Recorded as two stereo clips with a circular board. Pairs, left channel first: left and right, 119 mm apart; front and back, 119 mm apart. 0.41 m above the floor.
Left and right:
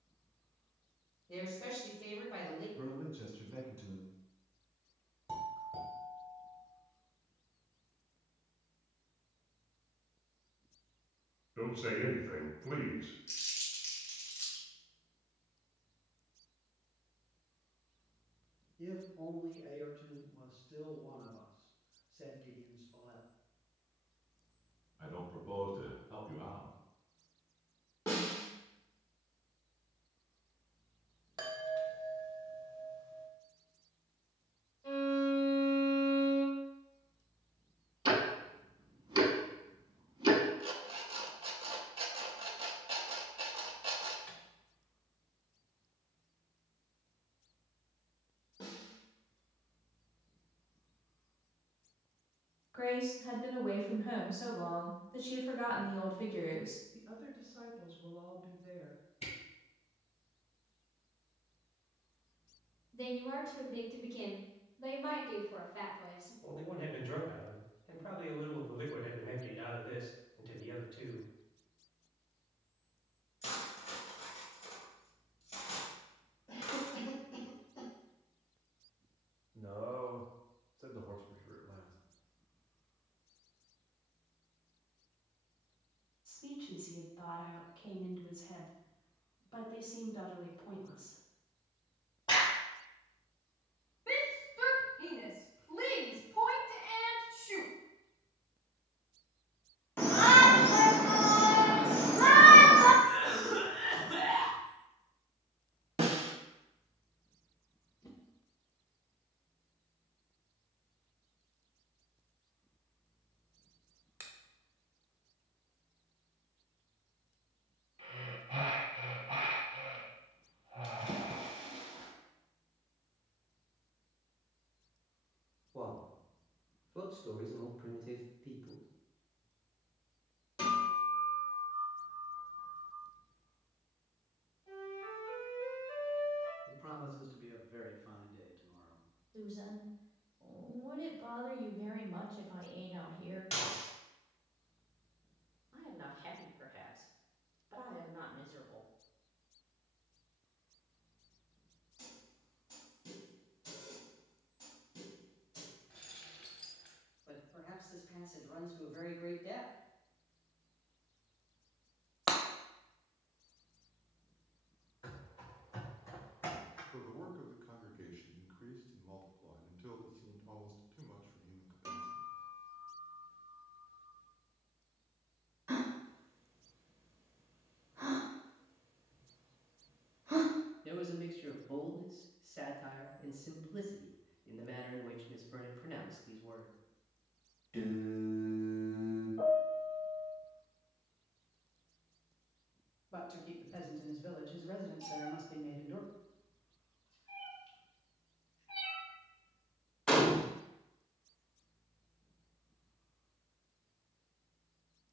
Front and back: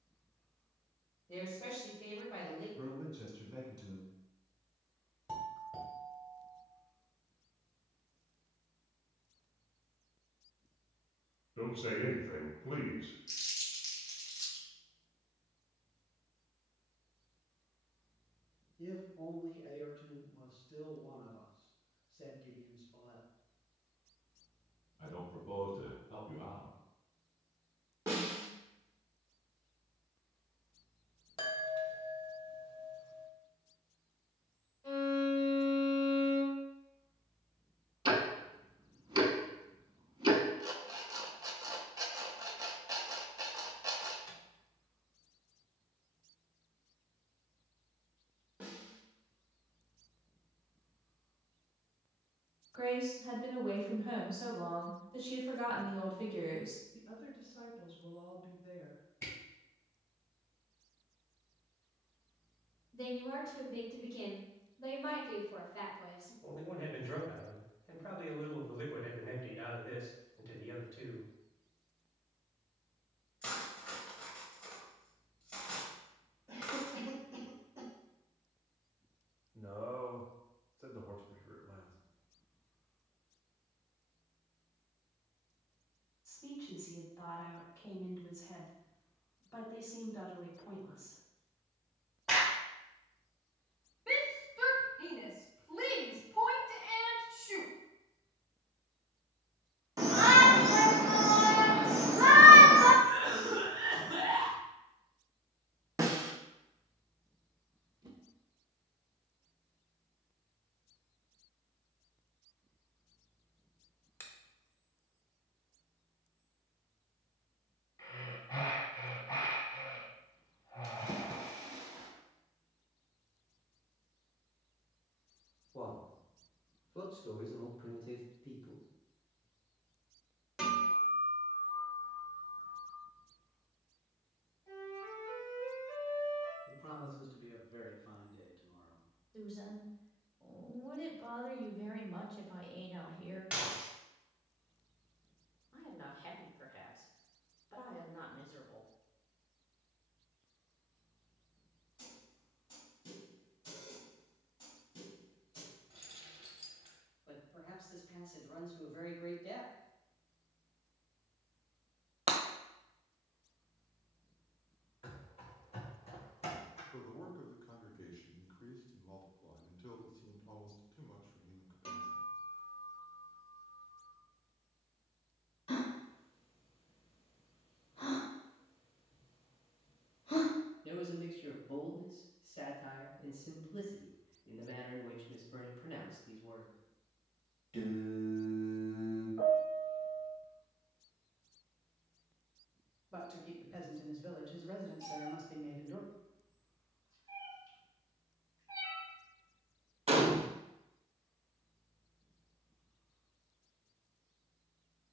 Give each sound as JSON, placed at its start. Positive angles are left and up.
{"t": 1.3, "sound": "a woman speaking", "azimuth_deg": 55, "distance_m": 2.0}
{"t": 2.8, "sound": "a man speaking", "azimuth_deg": -145, "distance_m": 1.4}
{"t": 5.3, "sound": "a doorbell", "azimuth_deg": -110, "distance_m": 1.6}
{"t": 11.6, "sound": "a man speaking", "azimuth_deg": -10, "distance_m": 2.0}
{"t": 13.3, "sound": "crumpling", "azimuth_deg": 40, "distance_m": 1.2}
{"t": 18.8, "sound": "a man speaking", "azimuth_deg": -10, "distance_m": 1.8}
{"t": 25.0, "sound": "a man speaking", "azimuth_deg": -5, "distance_m": 2.0}
{"t": 28.1, "sound": "a snare drum", "azimuth_deg": 135, "distance_m": 1.5}
{"t": 31.4, "sound": "a chime", "azimuth_deg": -40, "distance_m": 0.6}
{"t": 34.8, "sound": "a violin", "azimuth_deg": 50, "distance_m": 1.8}
{"t": 38.0, "sound": "ticking", "azimuth_deg": -135, "distance_m": 0.6}
{"t": 40.6, "sound": "an alarm clock", "azimuth_deg": -125, "distance_m": 0.6}
{"t": 44.3, "sound": "a microwave", "azimuth_deg": 20, "distance_m": 0.6}
{"t": 48.6, "sound": "a snare drum", "azimuth_deg": 105, "distance_m": 1.2}
{"t": 52.7, "sound": "a woman speaking", "azimuth_deg": 150, "distance_m": 1.5}
{"t": 56.9, "sound": "a woman speaking", "azimuth_deg": -15, "distance_m": 1.8}
{"t": 59.2, "sound": "a camera shutter", "azimuth_deg": 65, "distance_m": 1.7}
{"t": 62.9, "sound": "a woman speaking", "azimuth_deg": 40, "distance_m": 2.0}
{"t": 66.4, "sound": "a man speaking", "azimuth_deg": 55, "distance_m": 2.0}
{"t": 73.4, "sound": "cutlery clinking", "azimuth_deg": 80, "distance_m": 0.9}
{"t": 76.5, "sound": "a cough", "azimuth_deg": 120, "distance_m": 1.2}
{"t": 79.5, "sound": "a man speaking", "azimuth_deg": -125, "distance_m": 1.3}
{"t": 86.2, "sound": "a woman speaking", "azimuth_deg": 60, "distance_m": 1.6}
{"t": 92.3, "sound": "a crack", "azimuth_deg": 85, "distance_m": 1.4}
{"t": 94.1, "sound": "a shout", "azimuth_deg": 105, "distance_m": 1.3}
{"t": 100.0, "sound": "a shout", "azimuth_deg": 145, "distance_m": 1.1}
{"t": 103.0, "sound": "a cough", "azimuth_deg": 180, "distance_m": 1.1}
{"t": 106.0, "sound": "a snare drum", "azimuth_deg": -120, "distance_m": 0.5}
{"t": 108.0, "sound": "a whoosh", "azimuth_deg": 135, "distance_m": 0.7}
{"t": 114.2, "sound": "a finger snap", "azimuth_deg": -45, "distance_m": 0.6}
{"t": 118.0, "sound": "breathing", "azimuth_deg": -55, "distance_m": 0.7}
{"t": 120.8, "sound": "a splash", "azimuth_deg": -125, "distance_m": 1.1}
{"t": 125.7, "sound": "a man speaking", "azimuth_deg": -10, "distance_m": 1.2}
{"t": 130.6, "sound": "a guitar", "azimuth_deg": 95, "distance_m": 1.8}
{"t": 134.7, "sound": "a flute", "azimuth_deg": 60, "distance_m": 1.7}
{"t": 136.7, "sound": "a man speaking", "azimuth_deg": -15, "distance_m": 1.8}
{"t": 139.3, "sound": "a woman speaking", "azimuth_deg": -90, "distance_m": 1.2}
{"t": 143.5, "sound": "dishes clattering", "azimuth_deg": 100, "distance_m": 1.1}
{"t": 145.7, "sound": "a woman speaking", "azimuth_deg": -45, "distance_m": 1.0}
{"t": 152.0, "sound": "a snare drum", "azimuth_deg": 40, "distance_m": 2.0}
{"t": 155.9, "sound": "keys jangling", "azimuth_deg": 165, "distance_m": 1.2}
{"t": 157.3, "sound": "a man speaking", "azimuth_deg": 25, "distance_m": 1.8}
{"t": 162.3, "sound": "breaking glass", "azimuth_deg": 180, "distance_m": 0.9}
{"t": 165.0, "sound": "running footsteps", "azimuth_deg": 40, "distance_m": 1.9}
{"t": 166.9, "sound": "a man speaking", "azimuth_deg": -20, "distance_m": 0.9}
{"t": 171.8, "sound": "a guitar", "azimuth_deg": -30, "distance_m": 0.8}
{"t": 175.7, "sound": "a gasp", "azimuth_deg": -25, "distance_m": 0.6}
{"t": 180.8, "sound": "a man speaking", "azimuth_deg": 0, "distance_m": 1.6}
{"t": 187.7, "sound": "singing", "azimuth_deg": 25, "distance_m": 1.4}
{"t": 189.4, "sound": "a piano", "azimuth_deg": 65, "distance_m": 1.9}
{"t": 193.1, "sound": "a man speaking", "azimuth_deg": 100, "distance_m": 1.6}
{"t": 195.0, "sound": "a cat meowing", "azimuth_deg": 125, "distance_m": 1.1}
{"t": 200.1, "sound": "a gunshot", "azimuth_deg": 170, "distance_m": 0.6}